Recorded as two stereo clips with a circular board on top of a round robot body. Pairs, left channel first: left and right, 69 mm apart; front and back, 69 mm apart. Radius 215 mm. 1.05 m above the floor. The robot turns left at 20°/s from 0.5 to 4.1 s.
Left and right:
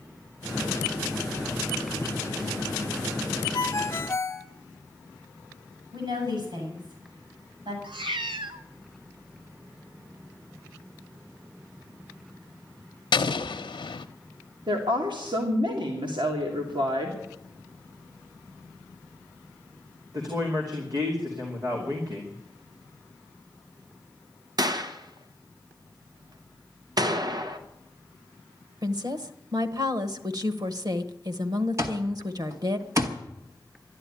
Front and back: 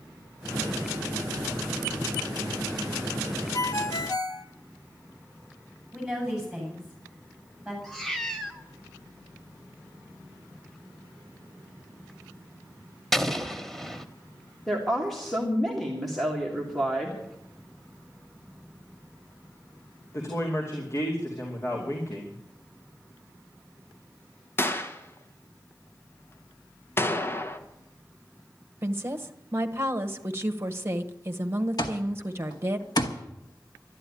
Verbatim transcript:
We know these things, but there are so many, Miss Elliot replied. The toy merchant gazed at him without winking. Princess, my palace, which you forsake, is among the things which are dead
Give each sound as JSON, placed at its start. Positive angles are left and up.
{"t": 3.5, "sound": "a ringtone", "azimuth_deg": 45, "distance_m": 1.1}
{"t": 5.9, "sound": "a woman speaking", "azimuth_deg": -95, "distance_m": 8.0}
{"t": 7.8, "sound": "a cat meowing", "azimuth_deg": -90, "distance_m": 0.6}
{"t": 13.1, "sound": "an explosion", "azimuth_deg": 85, "distance_m": 0.8}
{"t": 14.7, "sound": "a woman speaking", "azimuth_deg": -90, "distance_m": 2.0}
{"t": 20.1, "sound": "a woman speaking", "azimuth_deg": -55, "distance_m": 2.5}
{"t": 24.6, "sound": "a gunshot", "azimuth_deg": -60, "distance_m": 1.2}
{"t": 28.8, "sound": "a woman speaking", "azimuth_deg": -120, "distance_m": 1.3}
{"t": 31.8, "sound": "an alarm clock", "azimuth_deg": -35, "distance_m": 0.8}